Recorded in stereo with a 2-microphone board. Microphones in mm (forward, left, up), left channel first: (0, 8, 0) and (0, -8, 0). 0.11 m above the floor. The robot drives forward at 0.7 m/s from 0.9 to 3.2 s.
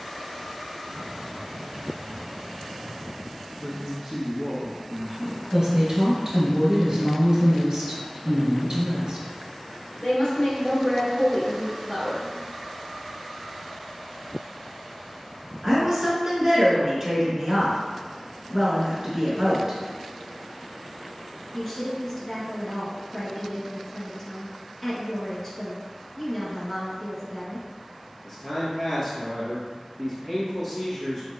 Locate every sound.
3.6 s a man speaking: 5° left (ahead or behind), 1.1 m
5.5 s a woman speaking: 35° right (ahead or behind), 1.9 m
10.0 s a woman speaking: 35° left (ahead or behind), 1.4 m
15.6 s a woman speaking: 30° right (ahead or behind), 1.4 m
21.5 s a woman speaking: 15° left (ahead or behind), 1.2 m
28.2 s a man speaking: 5° left (ahead or behind), 2.0 m